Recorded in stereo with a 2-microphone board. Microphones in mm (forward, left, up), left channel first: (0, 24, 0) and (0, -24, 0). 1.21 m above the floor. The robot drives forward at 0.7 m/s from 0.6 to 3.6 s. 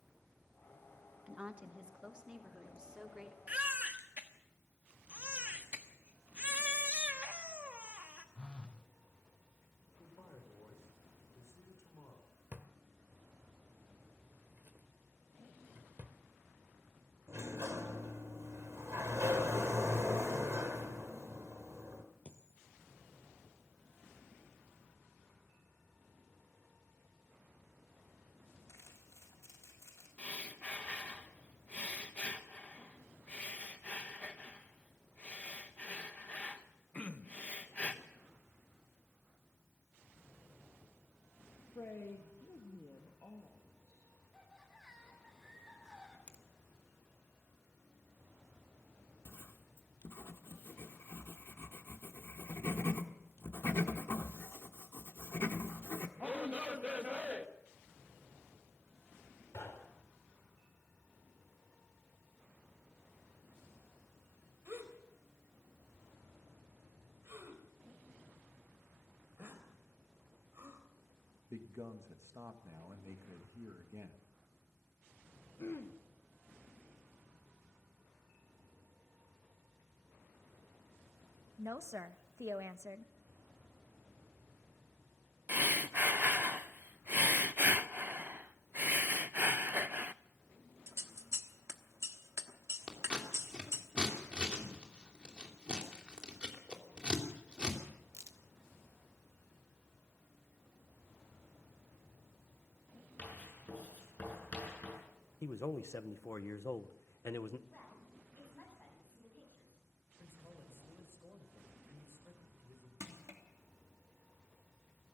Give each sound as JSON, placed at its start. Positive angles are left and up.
{"t": 1.3, "sound": "a woman speaking", "side_deg": -25, "distance_m": 1.7}
{"t": 3.5, "sound": "a baby crying", "side_deg": -30, "distance_m": 1.5}
{"t": 8.3, "sound": "a phone buzzing", "side_deg": 20, "distance_m": 1.3}
{"t": 10.0, "sound": "a man speaking", "side_deg": 70, "distance_m": 4.5}
{"t": 12.5, "sound": "a drawer", "side_deg": -40, "distance_m": 1.3}
{"t": 17.3, "sound": "a sliding door", "side_deg": -65, "distance_m": 2.5}
{"t": 22.2, "sound": "a dropped coin", "side_deg": 25, "distance_m": 2.0}
{"t": 28.7, "sound": "crumpling", "side_deg": 75, "distance_m": 7.0}
{"t": 30.2, "sound": "breathing", "side_deg": 25, "distance_m": 1.4}
{"t": 36.9, "sound": "throat clearing", "side_deg": 25, "distance_m": 0.6}
{"t": 41.8, "sound": "a man speaking", "side_deg": 70, "distance_m": 2.0}
{"t": 44.3, "sound": "laughter", "side_deg": -5, "distance_m": 9.5}
{"t": 46.3, "sound": "a finger snap", "side_deg": 30, "distance_m": 1.2}
{"t": 49.2, "sound": "writing", "side_deg": 55, "distance_m": 1.2}
{"t": 56.2, "sound": "a shout", "side_deg": -25, "distance_m": 1.7}
{"t": 59.5, "sound": "knocking", "side_deg": 75, "distance_m": 4.0}
{"t": 64.7, "sound": "a gasp", "side_deg": -50, "distance_m": 3.0}
{"t": 71.5, "sound": "a man speaking", "side_deg": -65, "distance_m": 1.8}
{"t": 75.6, "sound": "throat clearing", "side_deg": 55, "distance_m": 1.3}
{"t": 81.6, "sound": "a woman speaking", "side_deg": -65, "distance_m": 0.8}
{"t": 85.5, "sound": "breathing", "side_deg": -40, "distance_m": 0.5}
{"t": 90.9, "sound": "scissors", "side_deg": -65, "distance_m": 1.1}
{"t": 92.9, "sound": "scissors", "side_deg": -20, "distance_m": 3.0}
{"t": 98.1, "sound": "a crack", "side_deg": -80, "distance_m": 1.6}
{"t": 103.2, "sound": "writing", "side_deg": 30, "distance_m": 8.0}
{"t": 105.4, "sound": "a man speaking", "side_deg": 60, "distance_m": 1.1}
{"t": 107.7, "sound": "a woman speaking", "side_deg": 30, "distance_m": 9.5}
{"t": 110.2, "sound": "a man speaking", "side_deg": -55, "distance_m": 4.5}
{"t": 113.0, "sound": "crushing", "side_deg": -65, "distance_m": 3.0}